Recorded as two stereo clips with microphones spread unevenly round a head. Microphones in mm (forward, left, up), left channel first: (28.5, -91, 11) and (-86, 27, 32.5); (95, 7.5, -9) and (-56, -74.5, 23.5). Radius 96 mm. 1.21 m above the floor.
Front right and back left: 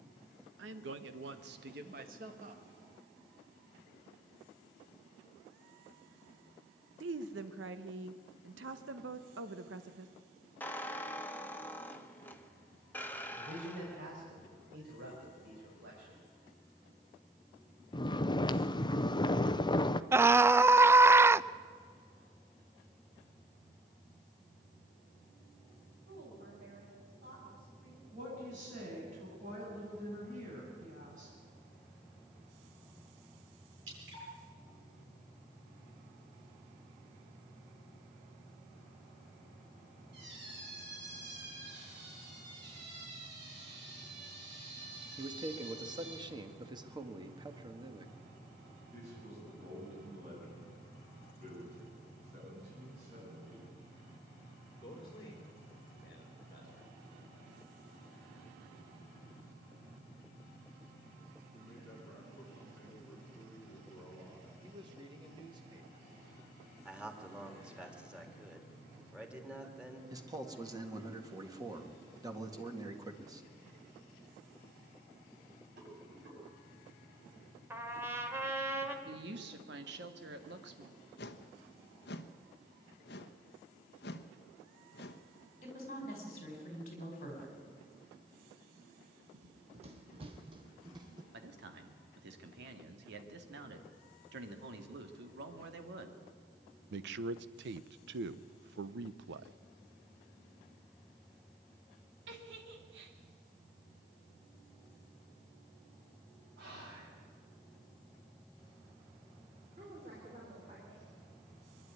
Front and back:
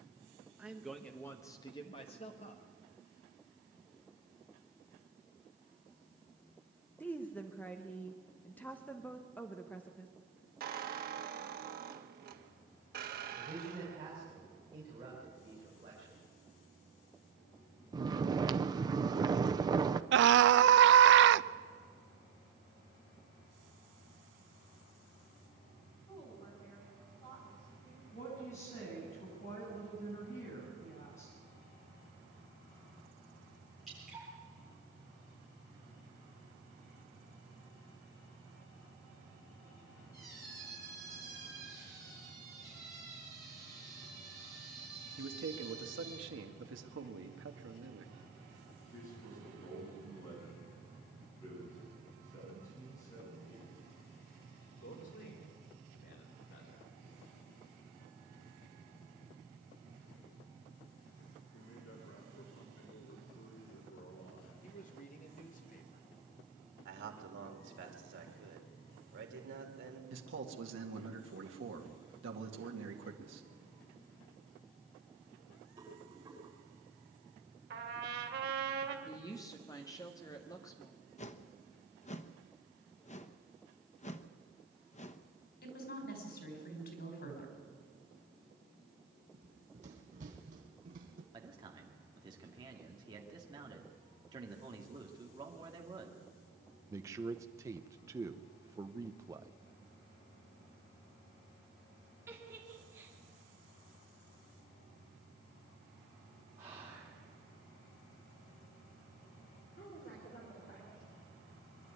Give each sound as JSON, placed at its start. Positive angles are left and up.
{"t": 0.6, "sound": "a man speaking", "azimuth_deg": 125, "distance_m": 1.1}
{"t": 7.0, "sound": "a woman speaking", "azimuth_deg": 110, "distance_m": 0.9}
{"t": 10.6, "sound": "a squeak", "azimuth_deg": -125, "distance_m": 1.3}
{"t": 13.4, "sound": "a man speaking", "azimuth_deg": 145, "distance_m": 5.0}
{"t": 17.9, "sound": "snoring", "azimuth_deg": -85, "distance_m": 0.6}
{"t": 20.1, "sound": "a scream", "azimuth_deg": -150, "distance_m": 0.5}
{"t": 26.1, "sound": "a woman speaking", "azimuth_deg": 95, "distance_m": 9.0}
{"t": 28.1, "sound": "a woman speaking", "azimuth_deg": 85, "distance_m": 9.5}
{"t": 33.9, "sound": "dripping", "azimuth_deg": 120, "distance_m": 9.5}
{"t": 40.1, "sound": "a squeak", "azimuth_deg": 105, "distance_m": 5.5}
{"t": 45.2, "sound": "a man speaking", "azimuth_deg": -165, "distance_m": 1.6}
{"t": 48.9, "sound": "a man speaking", "azimuth_deg": 80, "distance_m": 10.0}
{"t": 54.8, "sound": "a man speaking", "azimuth_deg": 20, "distance_m": 5.0}
{"t": 61.5, "sound": "a man speaking", "azimuth_deg": 35, "distance_m": 4.0}
{"t": 64.6, "sound": "a man speaking", "azimuth_deg": 65, "distance_m": 1.8}
{"t": 66.8, "sound": "a man speaking", "azimuth_deg": -140, "distance_m": 3.0}
{"t": 70.1, "sound": "a man speaking", "azimuth_deg": -160, "distance_m": 2.0}
{"t": 75.8, "sound": "a rattle", "azimuth_deg": 135, "distance_m": 8.5}
{"t": 77.7, "sound": "a trumpet", "azimuth_deg": -155, "distance_m": 1.9}
{"t": 79.0, "sound": "a woman speaking", "azimuth_deg": 100, "distance_m": 1.7}
{"t": 81.2, "sound": "a whoosh", "azimuth_deg": -20, "distance_m": 1.1}
{"t": 85.6, "sound": "a woman speaking", "azimuth_deg": 10, "distance_m": 4.5}
{"t": 89.3, "sound": "running footsteps", "azimuth_deg": 165, "distance_m": 2.5}
{"t": 91.3, "sound": "a man speaking", "azimuth_deg": 140, "distance_m": 2.0}
{"t": 96.9, "sound": "a man speaking", "azimuth_deg": 130, "distance_m": 0.7}
{"t": 102.3, "sound": "a giggle", "azimuth_deg": 130, "distance_m": 2.0}
{"t": 106.6, "sound": "whispering", "azimuth_deg": 125, "distance_m": 7.5}
{"t": 109.8, "sound": "a woman speaking", "azimuth_deg": 75, "distance_m": 4.0}